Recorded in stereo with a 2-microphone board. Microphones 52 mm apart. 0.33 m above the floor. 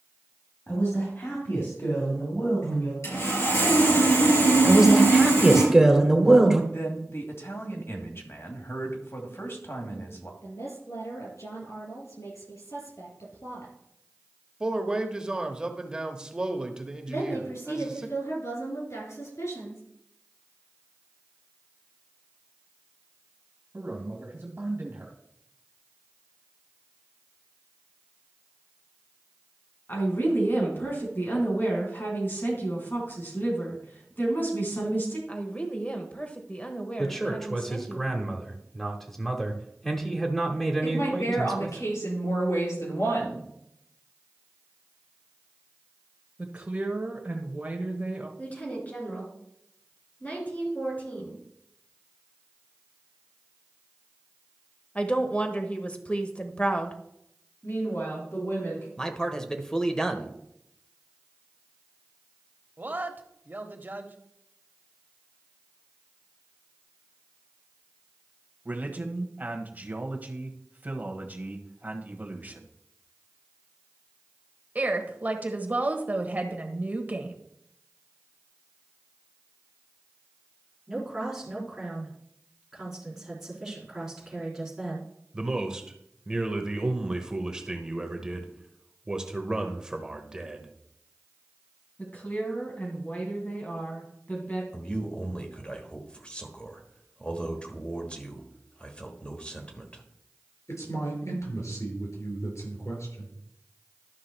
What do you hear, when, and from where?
0.7 s a man speaking: 55° left (ahead or behind), 2.5 m; by 2.9 s 50° left (ahead or behind), 2.5 m
3.0 s sawing: 65° left (ahead or behind), 5.5 m
4.6 s a man speaking: 10° right (ahead or behind), 1.5 m
6.7 s a man speaking: 55° left (ahead or behind), 2 m
10.4 s a woman speaking: 75° left (ahead or behind), 5.5 m
14.6 s a man speaking: 15° right (ahead or behind), 1.0 m
17.1 s a woman speaking: 70° left (ahead or behind), 5.5 m
23.7 s a man speaking: 45° right (ahead or behind), 2 m
29.9 s a woman speaking: 45° left (ahead or behind), 3.5 m
35.3 s a woman speaking: 25° left (ahead or behind), 1.0 m
37.0 s a man speaking: 5° left (ahead or behind), 1.1 m
40.8 s a woman speaking: 75° left (ahead or behind), 5.5 m
46.4 s a woman speaking: 25° right (ahead or behind), 1.2 m
48.4 s a woman speaking: 30° left (ahead or behind), 4 m
55.0 s a woman speaking: 25° left (ahead or behind), 0.9 m
57.6 s a woman speaking: 65° left (ahead or behind), 3 m
59.0 s a man speaking: 15° left (ahead or behind), 1.0 m
62.8 s a man speaking: 40° right (ahead or behind), 1.1 m
68.7 s a man speaking: 30° right (ahead or behind), 1.3 m
74.8 s a woman speaking: 30° right (ahead or behind), 1.2 m
80.9 s a woman speaking: 5° right (ahead or behind), 3.5 m
85.3 s a man speaking: 15° right (ahead or behind), 0.9 m
92.0 s a woman speaking: 30° left (ahead or behind), 2 m
94.7 s a man speaking: 20° left (ahead or behind), 1.3 m
100.7 s a man speaking: 80° left, 4.5 m